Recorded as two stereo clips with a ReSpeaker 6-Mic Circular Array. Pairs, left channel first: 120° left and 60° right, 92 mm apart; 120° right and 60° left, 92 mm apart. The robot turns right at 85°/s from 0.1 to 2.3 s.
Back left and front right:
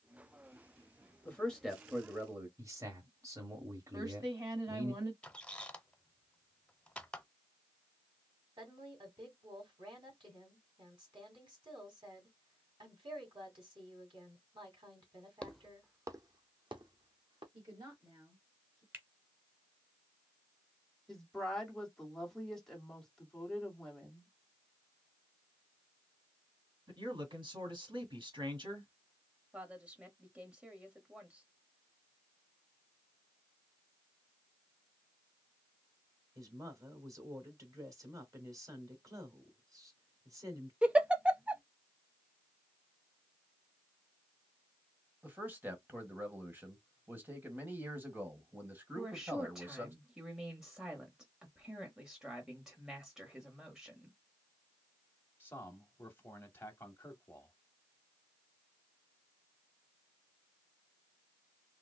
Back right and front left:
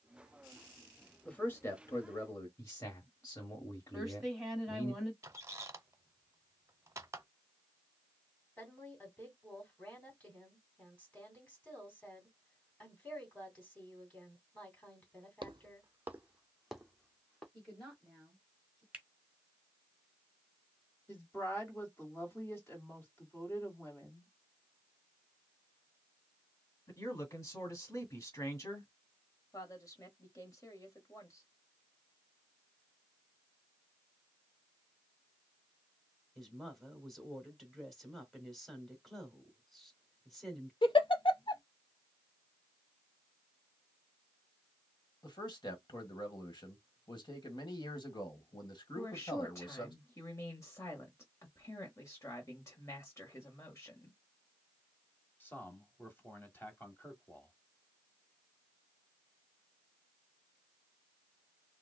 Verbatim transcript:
The first step toward the revolution. He sat somewhat weakly. First they handed I wanted. Suddenly a big wolf ran up to him and, standing still, said, "I'm very glad to see you again, my kind benefactor." He could not now. His bride was the loveliest and most devoted of women. But you're looking sort of sleepy, stranger. Father De Smet became serious at once. His mother was ordered to dress him up in his Sunday clothes and send him. The first step toward the revolution was taken many years ago when the screw propeller was... For a short time, was he remained silent, apparently striving to master his emotion. Some were for an attack on Kirkwall.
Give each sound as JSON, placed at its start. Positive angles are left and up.
{"t": 1.2, "sound": "a man speaking", "azimuth_deg": 175, "distance_m": 1.0}
{"t": 2.6, "sound": "a man speaking", "azimuth_deg": -90, "distance_m": 1.2}
{"t": 3.9, "sound": "a woman speaking", "azimuth_deg": -25, "distance_m": 2.0}
{"t": 5.2, "sound": "a squeak", "azimuth_deg": 50, "distance_m": 0.6}
{"t": 8.6, "sound": "a woman speaking", "azimuth_deg": -45, "distance_m": 2.5}
{"t": 15.4, "sound": "footsteps", "azimuth_deg": 45, "distance_m": 0.5}
{"t": 17.5, "sound": "a woman speaking", "azimuth_deg": -35, "distance_m": 2.0}
{"t": 18.9, "sound": "a finger snap", "azimuth_deg": -5, "distance_m": 0.9}
{"t": 21.1, "sound": "a woman speaking", "azimuth_deg": -160, "distance_m": 1.7}
{"t": 26.9, "sound": "a man speaking", "azimuth_deg": -70, "distance_m": 1.7}
{"t": 29.5, "sound": "a woman speaking", "azimuth_deg": -125, "distance_m": 1.2}
{"t": 36.4, "sound": "a woman speaking", "azimuth_deg": -30, "distance_m": 1.6}
{"t": 40.8, "sound": "a giggle", "azimuth_deg": -135, "distance_m": 0.6}
{"t": 45.2, "sound": "a man speaking", "azimuth_deg": -125, "distance_m": 1.3}
{"t": 49.0, "sound": "a woman speaking", "azimuth_deg": -140, "distance_m": 1.1}
{"t": 55.4, "sound": "a man speaking", "azimuth_deg": 180, "distance_m": 1.2}